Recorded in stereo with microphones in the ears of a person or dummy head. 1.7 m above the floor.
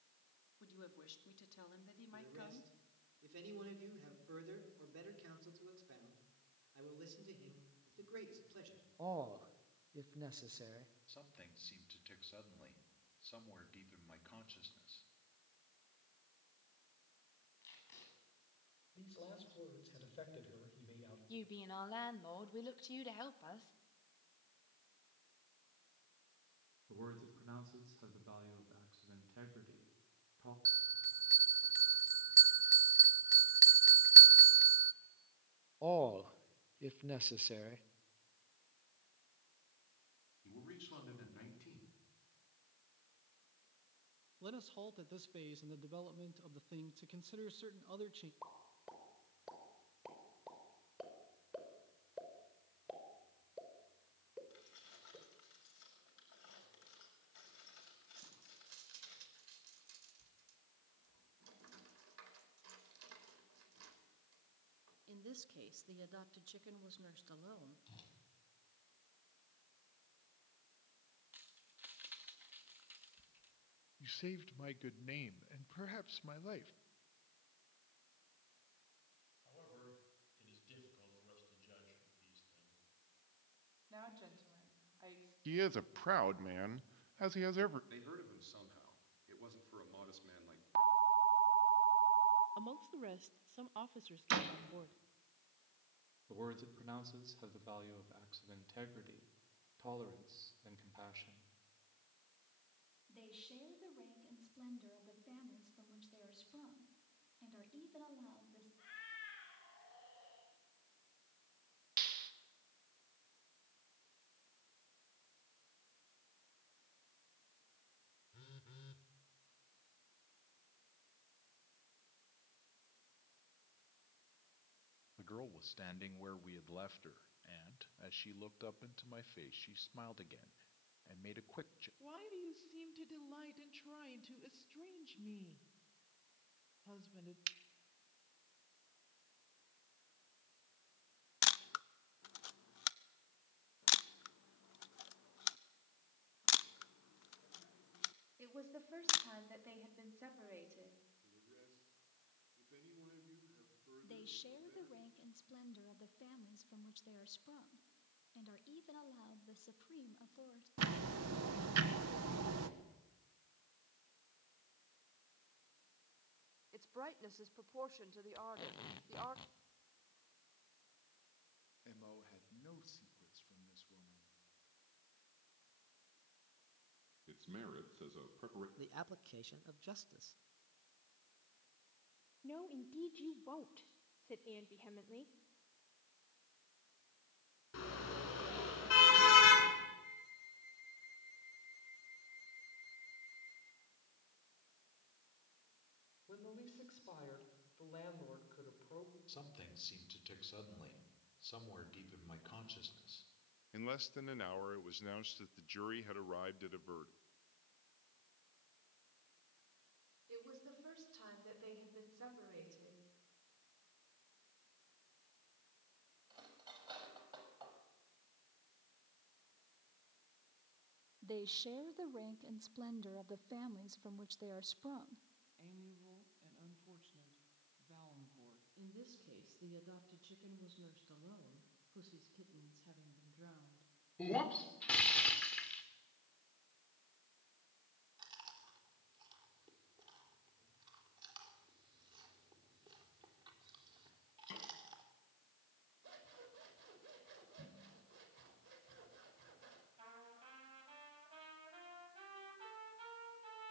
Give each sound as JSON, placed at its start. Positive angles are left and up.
{"t": 0.6, "sound": "a woman speaking", "side_deg": 75, "distance_m": 2.5}
{"t": 2.1, "sound": "a man speaking", "side_deg": -80, "distance_m": 5.5}
{"t": 9.0, "sound": "a man speaking", "side_deg": -20, "distance_m": 1.1}
{"t": 11.1, "sound": "a man speaking", "side_deg": 5, "distance_m": 3.5}
{"t": 17.6, "sound": "tape being pulled", "side_deg": 15, "distance_m": 9.0}
{"t": 18.9, "sound": "a man speaking", "side_deg": 30, "distance_m": 7.0}
{"t": 21.3, "sound": "a woman speaking", "side_deg": 20, "distance_m": 1.9}
{"t": 26.9, "sound": "a man speaking", "side_deg": -85, "distance_m": 2.5}
{"t": 30.6, "sound": "a bell", "side_deg": -20, "distance_m": 0.9}
{"t": 35.8, "sound": "a man speaking", "side_deg": -10, "distance_m": 0.8}
{"t": 40.4, "sound": "a man speaking", "side_deg": 75, "distance_m": 4.5}
{"t": 44.4, "sound": "a man speaking", "side_deg": -25, "distance_m": 0.6}
{"t": 48.4, "sound": "a pop", "side_deg": -5, "distance_m": 5.5}
{"t": 54.5, "sound": "keys jangling", "side_deg": 75, "distance_m": 8.0}
{"t": 58.2, "sound": "keys jangling", "side_deg": -75, "distance_m": 4.0}
{"t": 65.1, "sound": "a woman speaking", "side_deg": -70, "distance_m": 1.2}
{"t": 67.9, "sound": "a whoosh", "side_deg": 25, "distance_m": 5.5}
{"t": 71.3, "sound": "keys jangling", "side_deg": -5, "distance_m": 2.0}
{"t": 74.0, "sound": "a man speaking", "side_deg": 30, "distance_m": 0.6}
{"t": 79.5, "sound": "a man speaking", "side_deg": 45, "distance_m": 7.5}
{"t": 83.9, "sound": "a woman speaking", "side_deg": -20, "distance_m": 4.5}
{"t": 85.5, "sound": "a man speaking", "side_deg": -45, "distance_m": 0.6}
{"t": 87.9, "sound": "a man speaking", "side_deg": -75, "distance_m": 3.5}
{"t": 90.8, "sound": "an alarm", "side_deg": -55, "distance_m": 3.5}
{"t": 92.6, "sound": "a woman speaking", "side_deg": -40, "distance_m": 0.7}
{"t": 94.3, "sound": "a door slam", "side_deg": -70, "distance_m": 2.5}
{"t": 96.3, "sound": "a man speaking", "side_deg": -25, "distance_m": 2.5}
{"t": 103.1, "sound": "a woman speaking", "side_deg": 0, "distance_m": 4.5}
{"t": 108.8, "sound": "a cat meowing", "side_deg": 70, "distance_m": 7.0}
{"t": 112.0, "sound": "a clap", "side_deg": -55, "distance_m": 2.0}
{"t": 118.3, "sound": "a phone buzzing", "side_deg": 20, "distance_m": 1.4}
{"t": 125.2, "sound": "a man speaking", "side_deg": 20, "distance_m": 0.7}
{"t": 132.0, "sound": "a woman speaking", "side_deg": -5, "distance_m": 1.5}
{"t": 137.5, "sound": "a finger snap", "side_deg": -75, "distance_m": 0.7}
{"t": 141.4, "sound": "a camera shutter", "side_deg": 75, "distance_m": 0.5}
{"t": 148.4, "sound": "a woman speaking", "side_deg": -15, "distance_m": 4.5}
{"t": 151.2, "sound": "a man speaking", "side_deg": -65, "distance_m": 4.5}
{"t": 154.0, "sound": "a woman speaking", "side_deg": 65, "distance_m": 1.6}
{"t": 160.8, "sound": "ticking", "side_deg": -85, "distance_m": 1.7}
{"t": 166.7, "sound": "a woman speaking", "side_deg": -20, "distance_m": 0.9}
{"t": 168.3, "sound": "tape being pulled", "side_deg": 25, "distance_m": 0.7}
{"t": 171.8, "sound": "a man speaking", "side_deg": 70, "distance_m": 1.9}
{"t": 177.3, "sound": "a man speaking", "side_deg": -30, "distance_m": 1.4}
{"t": 178.8, "sound": "a man speaking", "side_deg": -80, "distance_m": 0.7}
{"t": 182.4, "sound": "a woman speaking", "side_deg": 5, "distance_m": 1.1}
{"t": 187.7, "sound": "a car horn", "side_deg": 75, "distance_m": 8.5}
{"t": 190.0, "sound": "a flute", "side_deg": 80, "distance_m": 6.0}
{"t": 196.3, "sound": "a woman speaking", "side_deg": 40, "distance_m": 6.0}
{"t": 199.3, "sound": "a man speaking", "side_deg": 30, "distance_m": 4.0}
{"t": 203.7, "sound": "a man speaking", "side_deg": 75, "distance_m": 0.6}
{"t": 210.3, "sound": "a woman speaking", "side_deg": -90, "distance_m": 6.5}
{"t": 216.3, "sound": "cutlery clinking", "side_deg": -25, "distance_m": 5.5}
{"t": 221.2, "sound": "a woman speaking", "side_deg": -20, "distance_m": 0.7}
{"t": 225.6, "sound": "a woman speaking", "side_deg": -35, "distance_m": 1.7}
{"t": 228.8, "sound": "a woman speaking", "side_deg": -85, "distance_m": 1.9}
{"t": 234.2, "sound": "breaking glass", "side_deg": 5, "distance_m": 1.7}
{"t": 238.2, "sound": "chewing", "side_deg": -30, "distance_m": 4.0}
{"t": 244.5, "sound": "a snare drum", "side_deg": 75, "distance_m": 5.5}
{"t": 246.0, "sound": "scissors", "side_deg": -70, "distance_m": 6.5}
{"t": 250.0, "sound": "a trumpet", "side_deg": -35, "distance_m": 9.0}